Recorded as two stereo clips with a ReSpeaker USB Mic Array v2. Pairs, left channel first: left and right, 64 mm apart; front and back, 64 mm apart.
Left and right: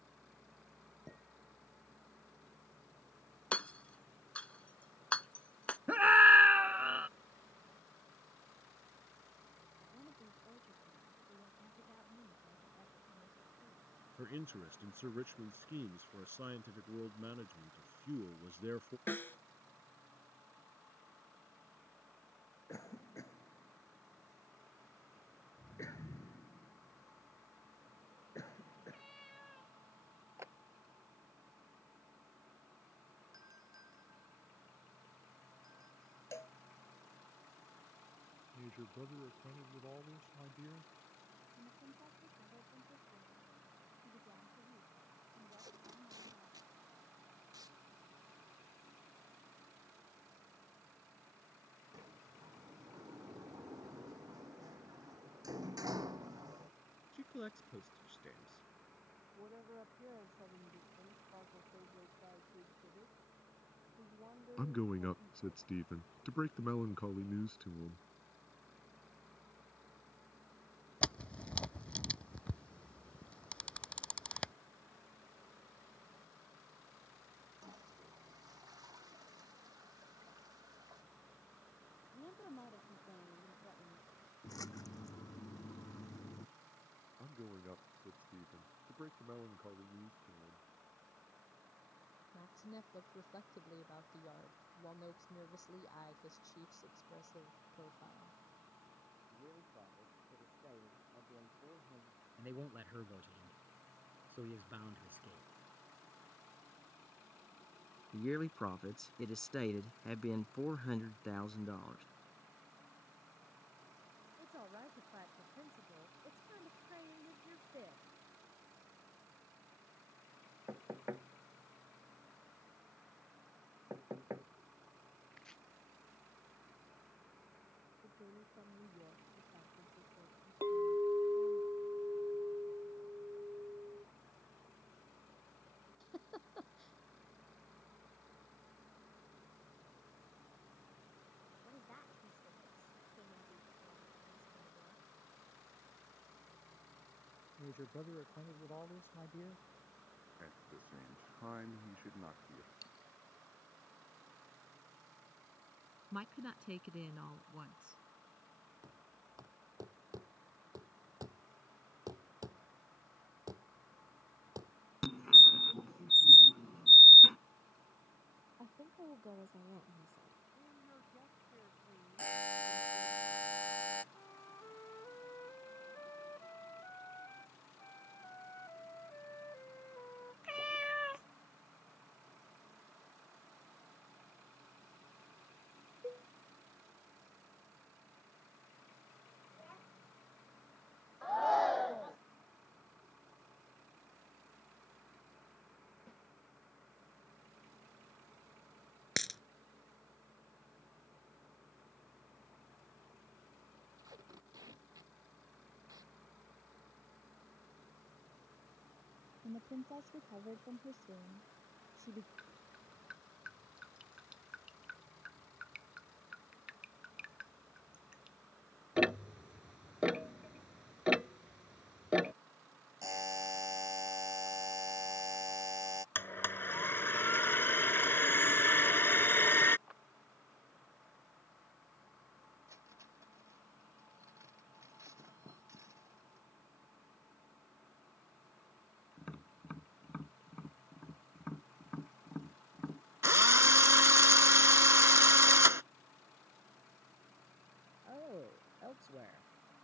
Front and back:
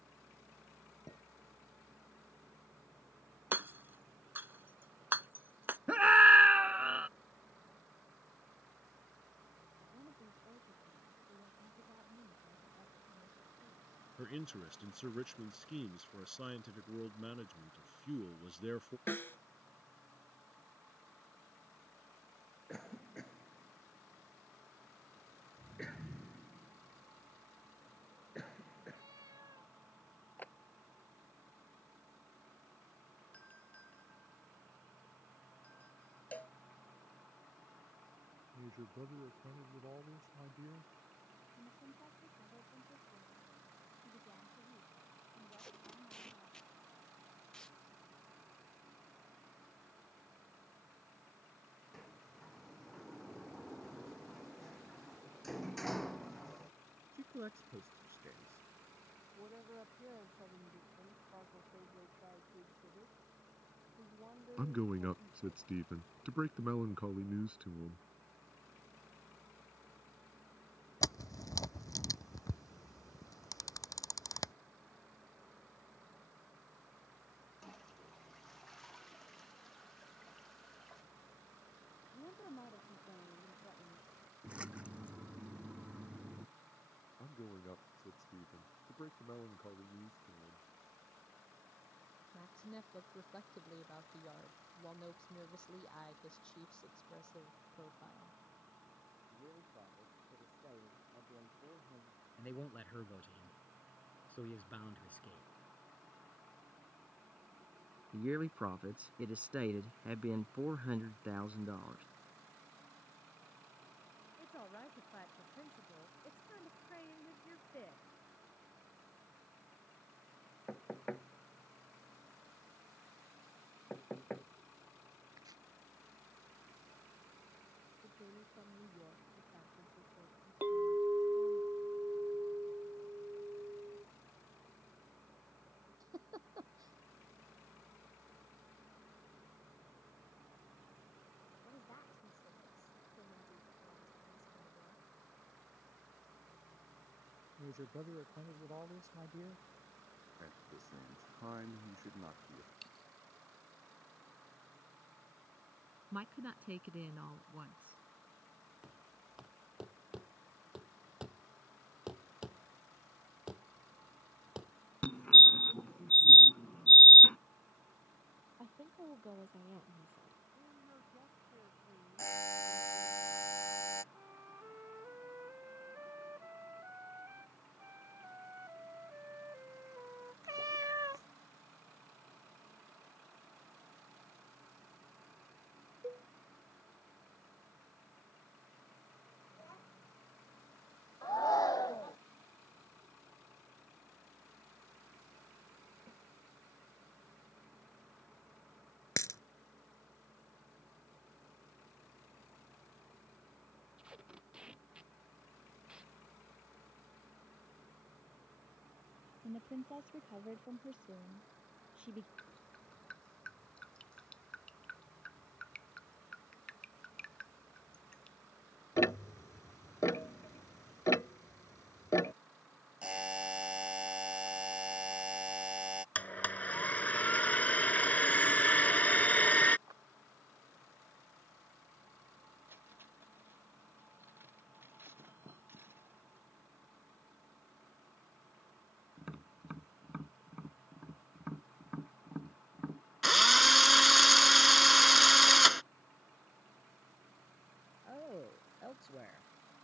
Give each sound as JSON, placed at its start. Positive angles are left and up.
{"t": 1.1, "sound": "dishes clattering", "azimuth_deg": 10}
{"t": 3.5, "sound": "hammering", "azimuth_deg": 150}
{"t": 5.9, "sound": "a scream", "azimuth_deg": -130}
{"t": 9.8, "sound": "a woman speaking", "azimuth_deg": 175}
{"t": 14.2, "sound": "a man speaking", "azimuth_deg": -100}
{"t": 19.1, "sound": "a snare drum", "azimuth_deg": 45}
{"t": 22.7, "sound": "a cough", "azimuth_deg": 85}
{"t": 28.9, "sound": "a cat meowing", "azimuth_deg": 180}
{"t": 30.4, "sound": "a clap", "azimuth_deg": -55}
{"t": 33.3, "sound": "a doorbell", "azimuth_deg": -65}
{"t": 36.3, "sound": "a cowbell", "azimuth_deg": 60}
{"t": 38.5, "sound": "a man speaking", "azimuth_deg": -170}
{"t": 41.6, "sound": "a woman speaking", "azimuth_deg": -70}
{"t": 45.5, "sound": "tape being pulled", "azimuth_deg": -80}
{"t": 51.9, "sound": "a sliding door", "azimuth_deg": -85}
{"t": 57.1, "sound": "a man speaking", "azimuth_deg": 170}
{"t": 59.4, "sound": "a woman speaking", "azimuth_deg": -120}
{"t": 64.6, "sound": "a man speaking", "azimuth_deg": 145}
{"t": 71.0, "sound": "a camera shutter", "azimuth_deg": 20}
{"t": 77.6, "sound": "a toilet flushing", "azimuth_deg": -85}
{"t": 82.1, "sound": "a woman speaking", "azimuth_deg": 35}
{"t": 84.4, "sound": "a splash", "azimuth_deg": 110}
{"t": 87.2, "sound": "a man speaking", "azimuth_deg": -20}
{"t": 92.3, "sound": "a woman speaking", "azimuth_deg": 75}
{"t": 99.3, "sound": "a man speaking", "azimuth_deg": -135}
{"t": 102.4, "sound": "a man speaking", "azimuth_deg": -50}
{"t": 108.1, "sound": "a man speaking", "azimuth_deg": 165}
{"t": 114.4, "sound": "a woman speaking", "azimuth_deg": -55}
{"t": 120.7, "sound": "knocking", "azimuth_deg": -65}
{"t": 125.3, "sound": "chopping", "azimuth_deg": 170}
{"t": 128.0, "sound": "a woman speaking", "azimuth_deg": -110}
{"t": 130.6, "sound": "a clink", "azimuth_deg": -125}
{"t": 136.0, "sound": "a giggle", "azimuth_deg": 175}
{"t": 141.7, "sound": "a woman speaking", "azimuth_deg": 15}
{"t": 147.6, "sound": "a man speaking", "azimuth_deg": 145}
{"t": 150.4, "sound": "a man speaking", "azimuth_deg": -155}
{"t": 152.8, "sound": "a dropped coin", "azimuth_deg": 85}
{"t": 156.1, "sound": "a woman speaking", "azimuth_deg": -145}
{"t": 158.8, "sound": "knocking", "azimuth_deg": -100}
{"t": 165.0, "sound": "a fire alarm", "azimuth_deg": 10}
{"t": 168.6, "sound": "a woman speaking", "azimuth_deg": -120}
{"t": 170.6, "sound": "a woman speaking", "azimuth_deg": 150}
{"t": 172.2, "sound": "a buzzer", "azimuth_deg": 30}
{"t": 174.1, "sound": "a flute", "azimuth_deg": 130}
{"t": 180.4, "sound": "a cat meowing", "azimuth_deg": -165}
{"t": 186.0, "sound": "a cowbell", "azimuth_deg": -135}
{"t": 189.5, "sound": "a child speaking", "azimuth_deg": 25}
{"t": 191.2, "sound": "a shout", "azimuth_deg": 5}
{"t": 196.1, "sound": "a snare drum", "azimuth_deg": 175}
{"t": 199.2, "sound": "a dropped coin", "azimuth_deg": 5}
{"t": 204.0, "sound": "tape being pulled", "azimuth_deg": -105}
{"t": 209.4, "sound": "a woman speaking", "azimuth_deg": -110}
{"t": 212.4, "sound": "dripping", "azimuth_deg": -40}
{"t": 219.0, "sound": "ticking", "azimuth_deg": -20}
{"t": 223.0, "sound": "a buzzer", "azimuth_deg": -110}
{"t": 226.2, "sound": "a blender", "azimuth_deg": 55}
{"t": 229.9, "sound": "a clap", "azimuth_deg": -160}
{"t": 232.7, "sound": "cutlery clinking", "azimuth_deg": -125}
{"t": 239.2, "sound": "tapping", "azimuth_deg": 125}
{"t": 243.2, "sound": "a drill", "azimuth_deg": -90}
{"t": 248.0, "sound": "a man speaking", "azimuth_deg": -90}